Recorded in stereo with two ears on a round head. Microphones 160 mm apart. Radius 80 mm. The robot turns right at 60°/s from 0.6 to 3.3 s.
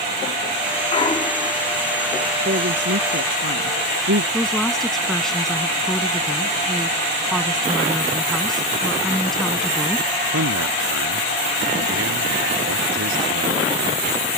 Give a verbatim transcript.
Always make it fun. These, those last expressions I have quoted about, the August mother of the house, were unintelligible. From that time, again, left his kingdom.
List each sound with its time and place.
0.9 s a clunk: 130° left; by 1.6 s 170° left
2.5 s a woman speaking: 135° right; by 4.2 s 85° right
4.3 s a woman speaking: 5° left (ahead or behind)
10.3 s a man speaking: 85° right